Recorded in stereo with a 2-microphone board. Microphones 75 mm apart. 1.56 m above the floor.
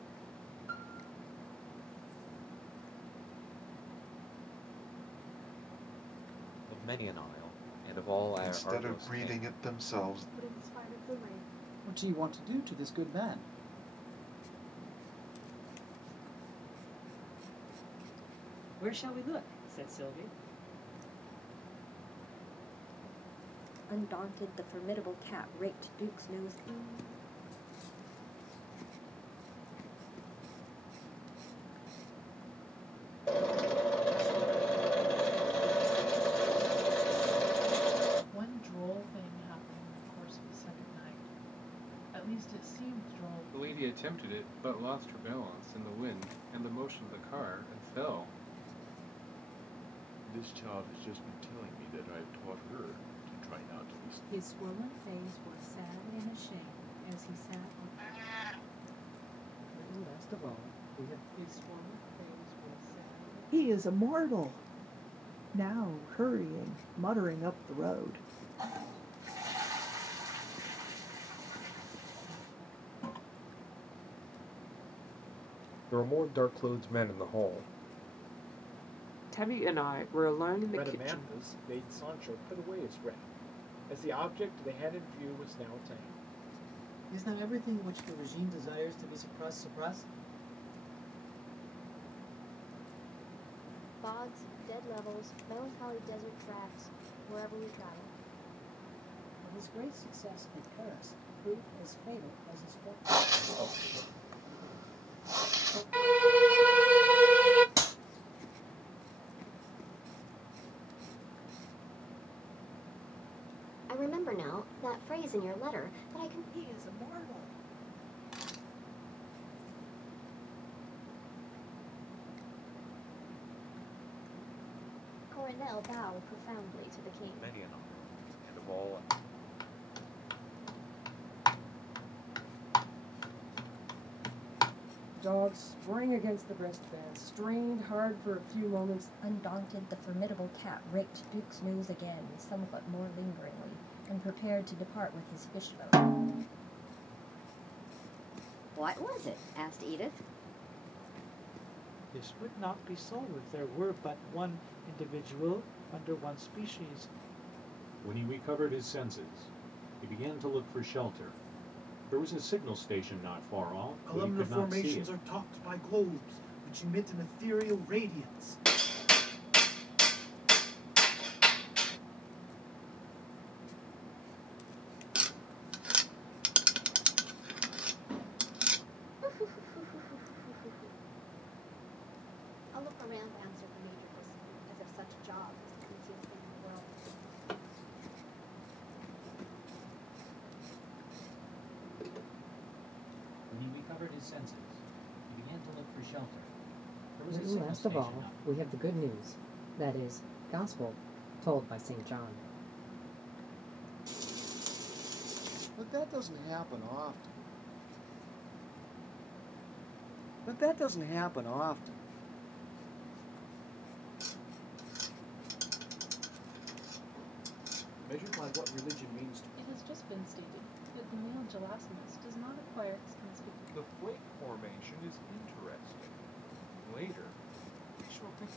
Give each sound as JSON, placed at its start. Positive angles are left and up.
{"t": 0.7, "sound": "a piano", "side_deg": -25, "distance_m": 3.0}
{"t": 6.7, "sound": "a man speaking", "side_deg": 65, "distance_m": 0.6}
{"t": 8.4, "sound": "a man speaking", "side_deg": 5, "distance_m": 1.4}
{"t": 10.4, "sound": "a woman speaking", "side_deg": -25, "distance_m": 3.0}
{"t": 11.8, "sound": "a man speaking", "side_deg": -70, "distance_m": 0.9}
{"t": 18.8, "sound": "a man speaking", "side_deg": 0, "distance_m": 2.0}
{"t": 23.9, "sound": "a woman speaking", "side_deg": 35, "distance_m": 0.5}
{"t": 26.7, "sound": "a guitar", "side_deg": 15, "distance_m": 1.2}
{"t": 33.3, "sound": "a drill", "side_deg": 10, "distance_m": 1.6}
{"t": 38.3, "sound": "a woman speaking", "side_deg": 15, "distance_m": 2.0}
{"t": 43.5, "sound": "a man speaking", "side_deg": -35, "distance_m": 1.3}
{"t": 50.3, "sound": "a man speaking", "side_deg": -20, "distance_m": 0.6}
{"t": 54.3, "sound": "a woman speaking", "side_deg": -50, "distance_m": 1.9}
{"t": 58.0, "sound": "a cat meowing", "side_deg": 0, "distance_m": 1.0}
{"t": 59.7, "sound": "a man speaking", "side_deg": 30, "distance_m": 1.5}
{"t": 61.4, "sound": "a woman speaking", "side_deg": -60, "distance_m": 1.5}
{"t": 63.5, "sound": "a woman speaking", "side_deg": -35, "distance_m": 0.5}
{"t": 68.6, "sound": "a toilet flushing", "side_deg": -50, "distance_m": 2.0}
{"t": 73.0, "sound": "a toilet flushing", "side_deg": 35, "distance_m": 0.9}
{"t": 75.9, "sound": "a man speaking", "side_deg": 70, "distance_m": 0.5}
{"t": 79.3, "sound": "a woman speaking", "side_deg": 45, "distance_m": 0.5}
{"t": 80.8, "sound": "a man speaking", "side_deg": -25, "distance_m": 0.7}
{"t": 87.1, "sound": "a man speaking", "side_deg": -55, "distance_m": 1.9}
{"t": 94.0, "sound": "a woman speaking", "side_deg": 55, "distance_m": 0.6}
{"t": 99.4, "sound": "a man speaking", "side_deg": -45, "distance_m": 0.8}
{"t": 103.0, "sound": "breathing", "side_deg": -50, "distance_m": 0.8}
{"t": 105.9, "sound": "a violin", "side_deg": -20, "distance_m": 0.6}
{"t": 107.8, "sound": "a clap", "side_deg": -50, "distance_m": 1.5}
{"t": 113.9, "sound": "a woman speaking", "side_deg": 20, "distance_m": 1.1}
{"t": 116.5, "sound": "a woman speaking", "side_deg": 10, "distance_m": 2.5}
{"t": 118.3, "sound": "a camera shutter", "side_deg": -10, "distance_m": 0.9}
{"t": 125.3, "sound": "a woman speaking", "side_deg": 50, "distance_m": 0.9}
{"t": 127.2, "sound": "a man speaking", "side_deg": 35, "distance_m": 0.7}
{"t": 129.1, "sound": "typing on a keyboard", "side_deg": 65, "distance_m": 0.5}
{"t": 135.2, "sound": "a woman speaking", "side_deg": -60, "distance_m": 1.2}
{"t": 139.2, "sound": "a woman speaking", "side_deg": 50, "distance_m": 0.8}
{"t": 145.9, "sound": "a snare drum", "side_deg": -50, "distance_m": 1.1}
{"t": 148.8, "sound": "a woman speaking", "side_deg": 15, "distance_m": 0.7}
{"t": 152.1, "sound": "a man speaking", "side_deg": 10, "distance_m": 1.1}
{"t": 158.0, "sound": "a man speaking", "side_deg": -75, "distance_m": 1.0}
{"t": 164.1, "sound": "a man speaking", "side_deg": -20, "distance_m": 2.0}
{"t": 168.7, "sound": "hammering", "side_deg": 10, "distance_m": 0.6}
{"t": 175.2, "sound": "tapping", "side_deg": -15, "distance_m": 0.6}
{"t": 179.2, "sound": "laughter", "side_deg": -40, "distance_m": 1.2}
{"t": 182.7, "sound": "a woman speaking", "side_deg": -65, "distance_m": 1.5}
{"t": 187.1, "sound": "a drawer", "side_deg": 0, "distance_m": 2.0}
{"t": 193.5, "sound": "a man speaking", "side_deg": -70, "distance_m": 1.3}
{"t": 197.3, "sound": "a man speaking", "side_deg": -50, "distance_m": 0.6}
{"t": 204.1, "sound": "frying", "side_deg": -60, "distance_m": 1.3}
{"t": 205.8, "sound": "a man speaking", "side_deg": -70, "distance_m": 0.6}
{"t": 210.5, "sound": "a man speaking", "side_deg": 30, "distance_m": 0.5}
{"t": 214.2, "sound": "tapping", "side_deg": -40, "distance_m": 2.0}
{"t": 218.1, "sound": "a man speaking", "side_deg": 0, "distance_m": 1.9}
{"t": 219.6, "sound": "a woman speaking", "side_deg": -70, "distance_m": 1.3}
{"t": 223.7, "sound": "a man speaking", "side_deg": 20, "distance_m": 1.1}